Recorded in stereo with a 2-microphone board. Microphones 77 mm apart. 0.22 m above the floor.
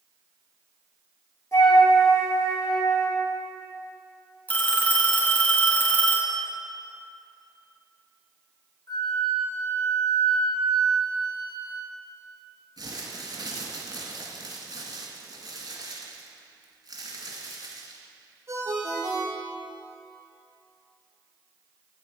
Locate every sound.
1.5 s a flute: 40° left (ahead or behind), 3 m
4.5 s a phone ringing: 20° left (ahead or behind), 1.9 m
8.9 s a flute: 55° left (ahead or behind), 4.5 m
12.8 s crumpling: 60° right (ahead or behind), 2 m
18.5 s a ringtone: 40° right (ahead or behind), 4.5 m